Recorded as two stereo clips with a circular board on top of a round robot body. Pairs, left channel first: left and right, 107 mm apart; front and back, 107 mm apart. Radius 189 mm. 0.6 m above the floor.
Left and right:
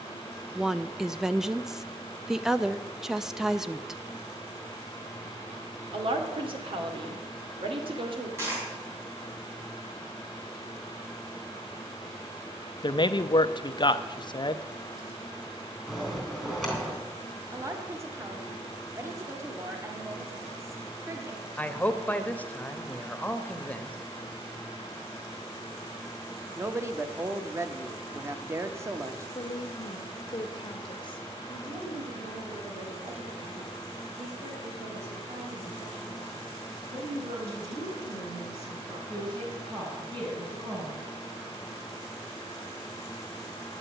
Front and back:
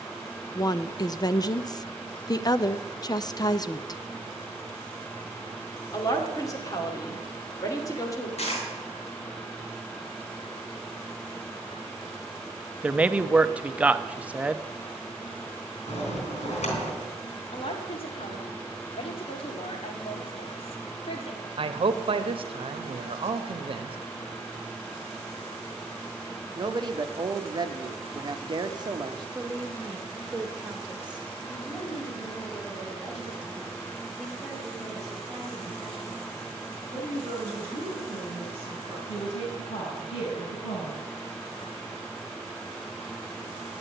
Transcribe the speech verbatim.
One is vengeance, the other chastisement. A large principality, ready to go to war. There may be work to be got, she said. A large principality, ready to go to war as a prisoner. I hope by this time we are all convinced. Nobody but old Redwood would have dared so much. Believe me, good countess. What are you going to do with your next supper? You will take part here in the hall.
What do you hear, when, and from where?
0.6 s a woman speaking: 5° right, 0.7 m
5.9 s a woman speaking: 55° right, 2 m
8.4 s a dropped coin: 25° right, 3.5 m
12.8 s a man speaking: 105° left, 0.8 m
15.9 s a bell: 5° right, 3.5 m
17.5 s a woman speaking: 30° right, 1.7 m
21.6 s a man speaking: 165° left, 1.1 m
26.6 s a man speaking: 145° right, 1.1 m
29.4 s a woman speaking: 105° left, 1.2 m
31.5 s a woman speaking: 85° right, 4.5 m
36.9 s a woman speaking: 110° right, 5.5 m
39.1 s a woman speaking: 45° right, 6 m